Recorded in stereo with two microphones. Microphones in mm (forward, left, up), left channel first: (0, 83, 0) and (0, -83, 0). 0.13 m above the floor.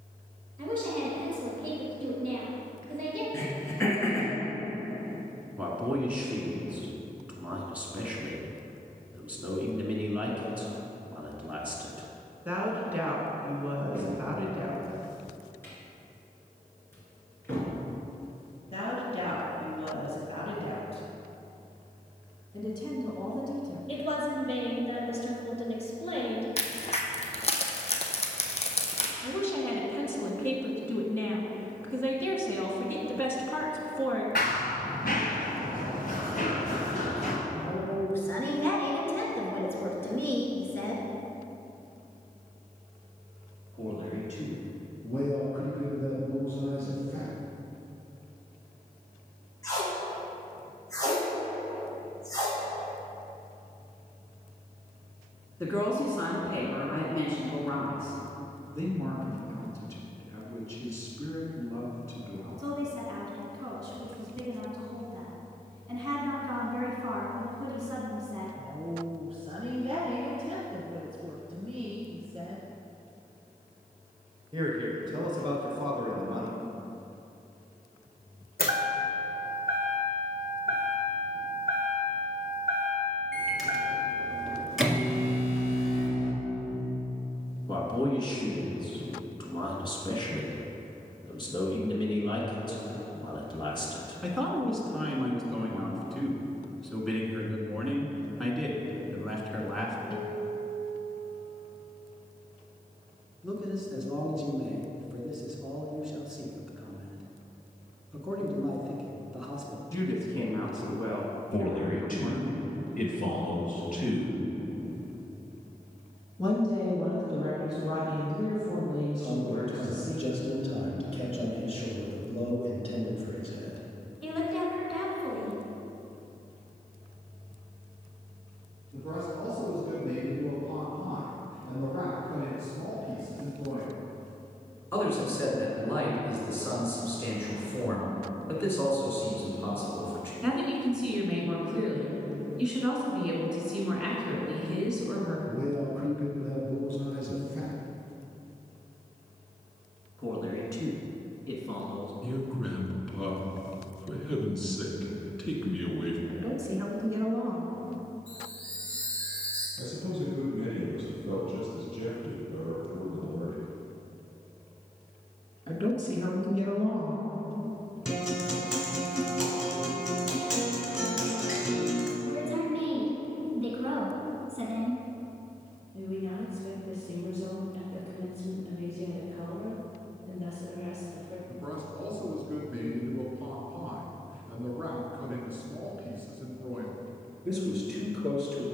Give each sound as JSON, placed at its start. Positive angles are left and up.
{"t": 0.6, "sound": "a woman speaking", "side_deg": -30, "distance_m": 1.4}
{"t": 3.3, "sound": "throat clearing", "side_deg": 20, "distance_m": 1.6}
{"t": 5.6, "sound": "a man speaking", "side_deg": -10, "distance_m": 1.1}
{"t": 12.4, "sound": "a woman speaking", "side_deg": -10, "distance_m": 1.2}
{"t": 13.9, "sound": "a cupboard door", "side_deg": 15, "distance_m": 2.0}
{"t": 18.7, "sound": "a woman speaking", "side_deg": 40, "distance_m": 1.7}
{"t": 22.5, "sound": "a woman speaking", "side_deg": 30, "distance_m": 1.5}
{"t": 23.9, "sound": "a woman speaking", "side_deg": 40, "distance_m": 1.5}
{"t": 26.6, "sound": "a crack", "side_deg": 45, "distance_m": 0.8}
{"t": 29.2, "sound": "a woman speaking", "side_deg": 15, "distance_m": 1.2}
{"t": 34.4, "sound": "running footsteps", "side_deg": 85, "distance_m": 1.0}
{"t": 37.5, "sound": "a woman speaking", "side_deg": 15, "distance_m": 1.4}
{"t": 43.7, "sound": "a man speaking", "side_deg": 40, "distance_m": 1.8}
{"t": 45.0, "sound": "a man speaking", "side_deg": 15, "distance_m": 1.7}
{"t": 49.6, "sound": "tape being pulled", "side_deg": 25, "distance_m": 2.0}
{"t": 55.6, "sound": "a woman speaking", "side_deg": 15, "distance_m": 1.1}
{"t": 58.7, "sound": "a man speaking", "side_deg": 20, "distance_m": 1.7}
{"t": 62.6, "sound": "a woman speaking", "side_deg": -25, "distance_m": 1.8}
{"t": 68.6, "sound": "a woman speaking", "side_deg": -30, "distance_m": 2.0}
{"t": 74.5, "sound": "a man speaking", "side_deg": -30, "distance_m": 1.5}
{"t": 78.6, "sound": "a chime", "side_deg": 80, "distance_m": 1.8}
{"t": 83.3, "sound": "a microwave", "side_deg": 0, "distance_m": 1.5}
{"t": 87.7, "sound": "a man speaking", "side_deg": 30, "distance_m": 1.4}
{"t": 94.2, "sound": "a man speaking", "side_deg": 0, "distance_m": 1.1}
{"t": 100.1, "sound": "a guitar", "side_deg": 30, "distance_m": 1.2}
{"t": 103.4, "sound": "a man speaking", "side_deg": -5, "distance_m": 1.1}
{"t": 109.9, "sound": "a woman speaking", "side_deg": 20, "distance_m": 1.1}
{"t": 111.5, "sound": "a man speaking", "side_deg": 60, "distance_m": 2.0}
{"t": 116.4, "sound": "a woman speaking", "side_deg": 25, "distance_m": 1.4}
{"t": 119.2, "sound": "a man speaking", "side_deg": 40, "distance_m": 1.6}
{"t": 124.2, "sound": "a woman speaking", "side_deg": -5, "distance_m": 1.5}
{"t": 128.9, "sound": "a man speaking", "side_deg": 35, "distance_m": 2.5}
{"t": 134.9, "sound": "a man speaking", "side_deg": 15, "distance_m": 1.8}
{"t": 140.4, "sound": "a woman speaking", "side_deg": -5, "distance_m": 1.4}
{"t": 145.5, "sound": "a man speaking", "side_deg": 0, "distance_m": 1.8}
{"t": 150.2, "sound": "a man speaking", "side_deg": 20, "distance_m": 1.1}
{"t": 152.2, "sound": "a man speaking", "side_deg": 5, "distance_m": 1.3}
{"t": 156.3, "sound": "a woman speaking", "side_deg": -20, "distance_m": 1.1}
{"t": 158.3, "sound": "a chime", "side_deg": 10, "distance_m": 1.3}
{"t": 159.8, "sound": "a man speaking", "side_deg": -40, "distance_m": 1.8}
{"t": 165.7, "sound": "a woman speaking", "side_deg": 35, "distance_m": 1.5}
{"t": 168.1, "sound": "a guitar", "side_deg": -5, "distance_m": 1.6}
{"t": 172.2, "sound": "a woman speaking", "side_deg": -30, "distance_m": 1.4}
{"t": 175.9, "sound": "a woman speaking", "side_deg": 40, "distance_m": 1.7}
{"t": 181.5, "sound": "a man speaking", "side_deg": -15, "distance_m": 1.3}
{"t": 187.4, "sound": "a man speaking", "side_deg": 0, "distance_m": 2.0}